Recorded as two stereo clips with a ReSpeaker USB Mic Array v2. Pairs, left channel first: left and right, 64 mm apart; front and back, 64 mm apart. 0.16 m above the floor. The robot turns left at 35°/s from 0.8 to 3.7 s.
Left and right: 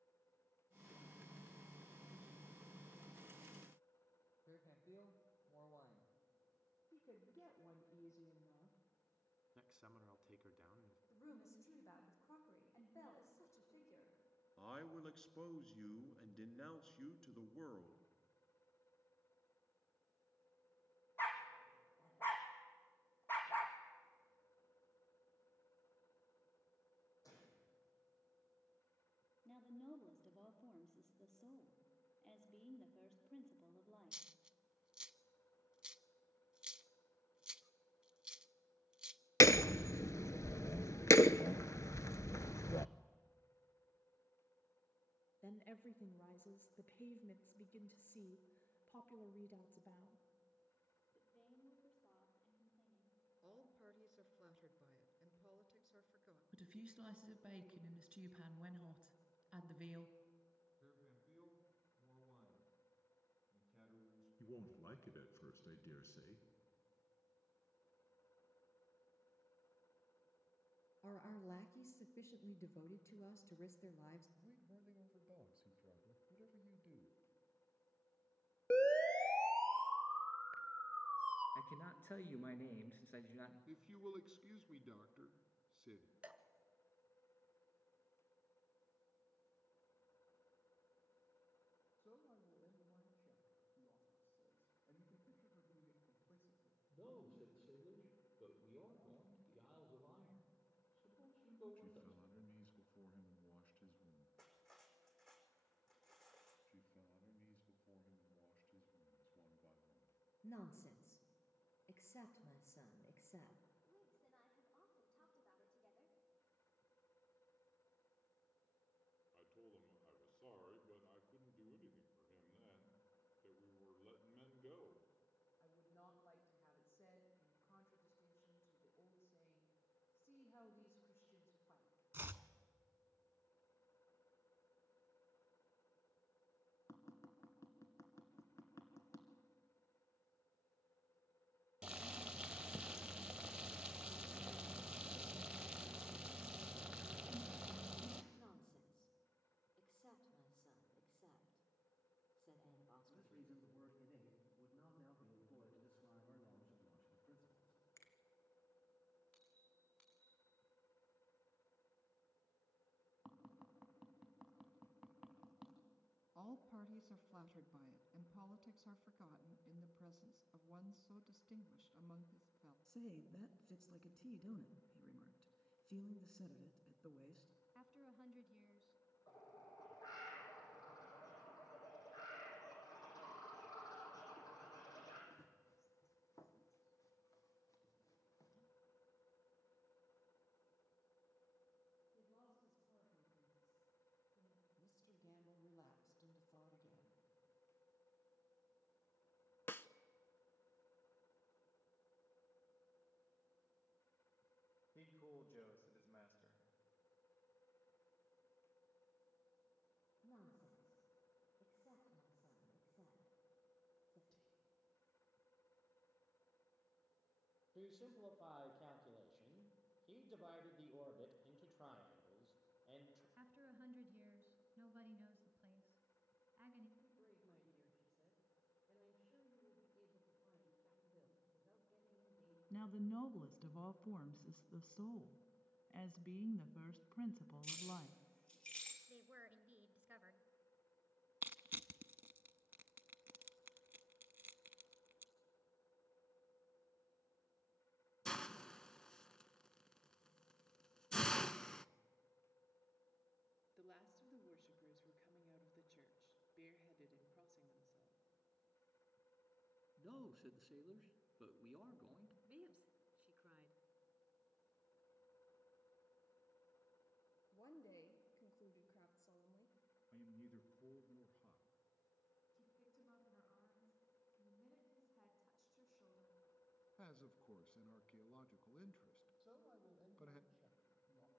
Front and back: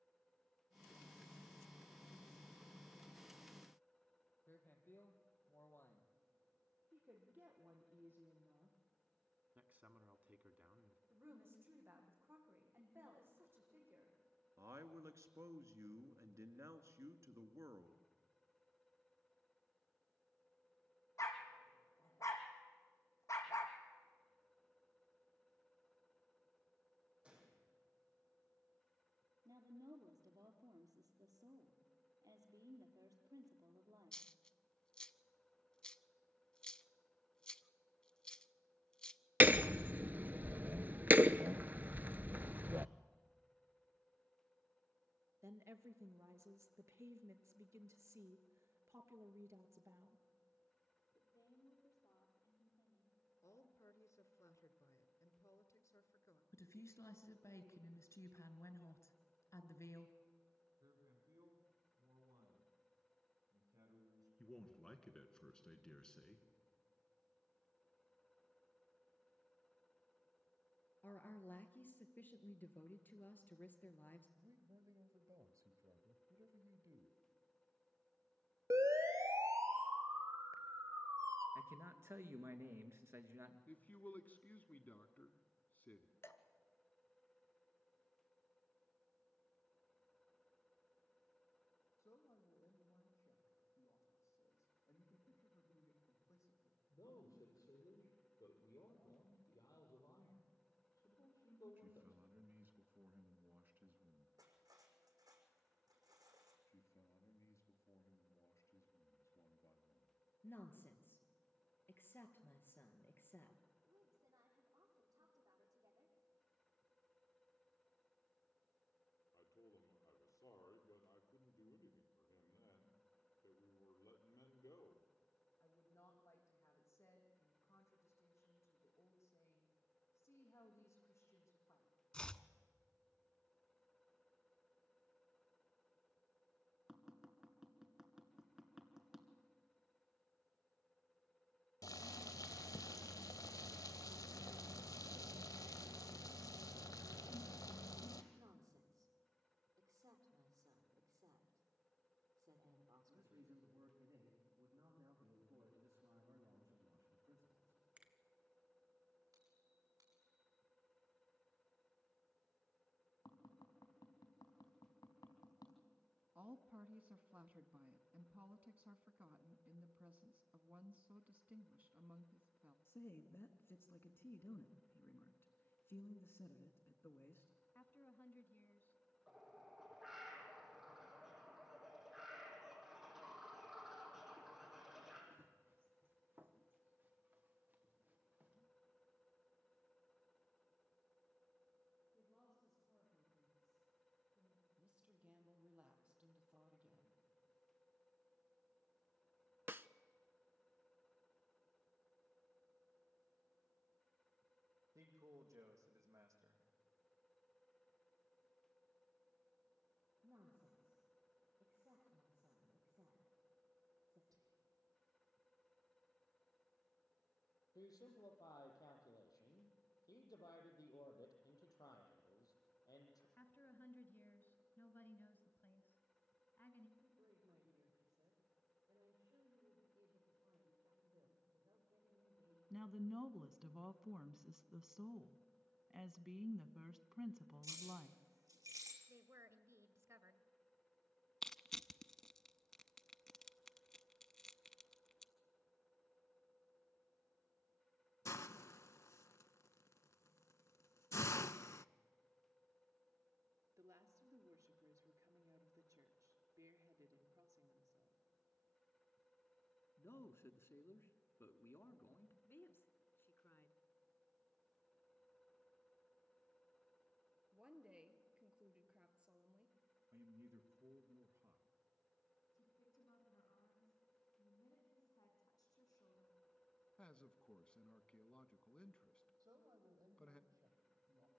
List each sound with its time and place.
4.5 s a man speaking: 55° left, 5 m
6.9 s a woman speaking: 125° left, 5 m
9.6 s a man speaking: 155° right, 1.5 m
11.1 s a woman speaking: 130° left, 7 m
14.6 s a man speaking: 170° left, 2.0 m
21.2 s a dog barking: 35° left, 4 m
27.2 s a gunshot: 110° left, 8.5 m
29.4 s a woman speaking: 175° left, 3.5 m
34.1 s a dropped coin: 40° right, 0.6 m
39.4 s hammering: 120° left, 0.6 m
45.4 s a woman speaking: 150° left, 2.5 m
51.1 s a woman speaking: 15° left, 4 m
53.4 s a woman speaking: 10° right, 2 m
56.5 s a woman speaking: 15° right, 2.5 m
60.8 s a man speaking: 175° right, 8.5 m
64.4 s a man speaking: 75° left, 2.5 m
71.0 s a woman speaking: 55° left, 3 m
74.4 s a man speaking: 165° right, 2.5 m
78.7 s a siren: 160° left, 4 m; by 81.5 s 160° right, 4 m
81.5 s a man speaking: 145° left, 3 m
83.7 s a man speaking: 20° right, 1.4 m
86.2 s dripping: 20° right, 1.8 m
92.0 s a man speaking: 35° left, 7 m
96.9 s a man speaking: 15° left, 6.5 m
101.8 s a man speaking: 145° left, 2 m
104.4 s cutlery clinking: 175° left, 5.5 m
106.7 s a man speaking: 25° left, 4 m
110.4 s a woman speaking: 50° left, 4 m
113.8 s a woman speaking: 170° left, 8.5 m
119.3 s a man speaking: 15° left, 4 m
125.6 s a woman speaking: 40° left, 9 m
132.1 s chopping: 65° right, 0.9 m
136.9 s tapping: 100° left, 2.5 m
141.8 s boiling: 10° right, 2 m
148.3 s a woman speaking: 175° left, 5 m
153.1 s a man speaking: 155° left, 10 m
158.0 s a finger snap: 115° left, 2 m
159.3 s a squeak: 165° left, 7.5 m
163.2 s tapping: straight ahead, 4 m
166.3 s a woman speaking: 165° right, 1.1 m
172.8 s a man speaking: 15° left, 1.5 m
177.8 s a woman speaking: 10° right, 1.2 m
179.3 s a bird: 95° left, 7 m
185.3 s running footsteps: 130° left, 1.9 m; by 188.6 s 120° left, 6 m
192.1 s a woman speaking: 90° left, 8 m
194.8 s a woman speaking: 115° left, 6 m
199.7 s a snare drum: 135° left, 0.6 m
204.9 s a man speaking: 150° left, 6 m
210.2 s a woman speaking: 140° left, 6 m
214.3 s whispering: 175° left, 6.5 m
217.8 s a man speaking: straight ahead, 7.5 m
223.4 s a woman speaking: 30° right, 1.8 m
227.0 s a woman speaking: 175° left, 8 m
232.7 s a woman speaking: 110° left, 1.1 m
237.6 s keys jangling: 165° left, 3 m
239.1 s a woman speaking: 155° right, 1.9 m
241.4 s crushing: 70° right, 0.6 m
248.2 s a hiss: 15° left, 0.5 m
253.8 s a woman speaking: straight behind, 2.5 m
260.0 s a man speaking: straight ahead, 1.7 m
262.4 s a woman speaking: 30° right, 1.4 m
267.5 s a woman speaking: 110° left, 3 m
270.1 s a man speaking: 155° left, 2 m
272.5 s a woman speaking: 5° left, 8 m
277.0 s a man speaking: 45° left, 1.2 m
279.4 s a man speaking: straight behind, 7 m